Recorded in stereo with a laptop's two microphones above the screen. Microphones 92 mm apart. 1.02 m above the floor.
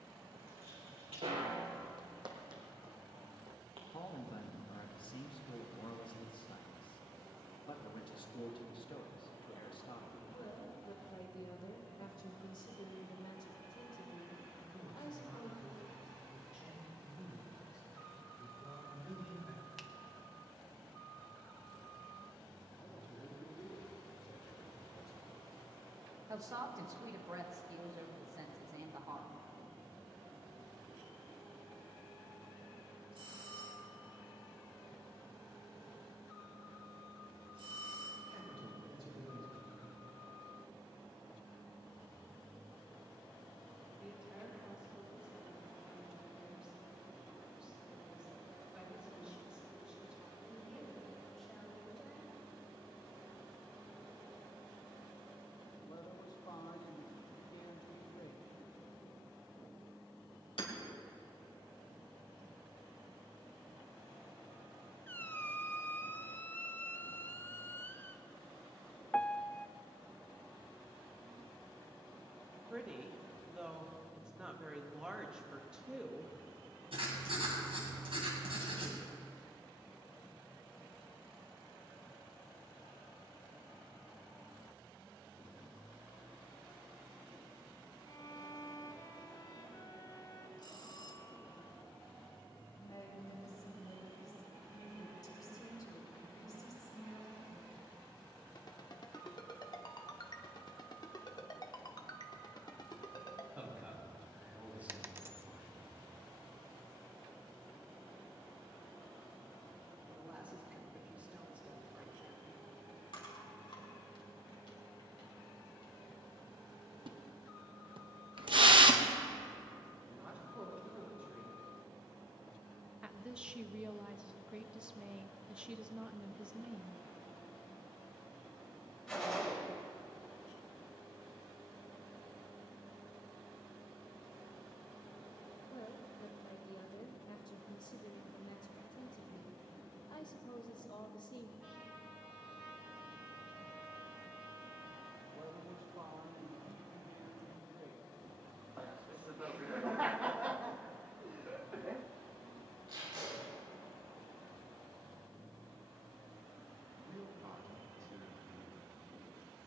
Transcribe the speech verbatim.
Paul and Glenn are of the same school more or less as Silas, but they went to school to the Stoics, to Aristotle. Well, replied the other, after considering the matter attentively, I suppose how soft and sweet a breath steals over the senses and the heart. The entire household was identified by his wishes, which he taught in you. Shall we go there? The weather was fine and appeared to be ready. Pretty, though it's not very large for two. Magnificent ladies, may your toasted to a greasy smelling cookie. Come, come, all this is fine. Molasses and cookie stones don't frighten them. Not quote poetry. At this she realizes with great dismay that she does not know his name. Well, replied the other, after considering the matter attentively, I suppose it's all the same. Weather was fine and appeared to be ready. This is Real cotton to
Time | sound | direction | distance
0.3 | footsteps | 75° right (ahead or behind) | 3.5 m
2.0 | footsteps | 50° right (ahead or behind) | 1.7 m
3.9 | a man speaking | 60° left (ahead or behind) | 1.4 m
10.3 | a woman speaking | 55° left (ahead or behind) | 3 m
14.5 | a man speaking | 10° right (ahead or behind) | 3.5 m
19.8 | a finger snap | centre (ahead or behind) | 0.8 m
22.8 | a man speaking | 50° left (ahead or behind) | 2.5 m
26.3 | a woman speaking | 35° right (ahead or behind) | 1.3 m
33.1 | a bell | 80° right | 6 m
38.3 | a man speaking | 60° right (ahead or behind) | 3 m
44.0 | a woman speaking | 10° right (ahead or behind) | 3.5 m
50.4 | a woman speaking | centre (ahead or behind) | 5.5 m
55.8 | a man speaking | 45° left (ahead or behind) | 1.5 m
60.6 | hammering | 85° left | 3 m
65.1 | a squeak | 20° left (ahead or behind) | 0.7 m
69.1 | a piano | 15° left (ahead or behind) | 0.6 m
72.7 | a woman speaking | 10° right (ahead or behind) | 1.2 m
76.9 | writing | 80° right | 3 m
88.1 | a violin | 45° left (ahead or behind) | 1.2 m
90.6 | a bell | 50° left (ahead or behind) | 1.1 m
92.8 | a woman speaking | 45° left (ahead or behind) | 6 m
98.5 | a ringtone | 50° left (ahead or behind) | 1.0 m
103.5 | a man speaking | 20° right (ahead or behind) | 5.5 m
104.9 | a dropped coin | 25° right (ahead or behind) | 0.5 m
110.0 | a woman speaking | 15° right (ahead or behind) | 2.5 m
113.1 | chewing | 65° left (ahead or behind) | 2.5 m
117.1 | a splash | 60° right (ahead or behind) | 1.0 m
120.1 | a woman speaking | 20° right (ahead or behind) | 2.5 m
123.0 | a woman speaking | 10° right (ahead or behind) | 0.6 m
129.1 | a gunshot | 5° left (ahead or behind) | 3.5 m
135.7 | a woman speaking | 50° left (ahead or behind) | 1.2 m
141.6 | a trumpet | 15° right (ahead or behind) | 4.5 m
145.2 | a man speaking | 35° right (ahead or behind) | 1.9 m
148.8 | laughter | 15° right (ahead or behind) | 0.6 m
152.9 | tape being pulled | 60° right (ahead or behind) | 6.5 m
157.0 | a man speaking | 35° right (ahead or behind) | 2 m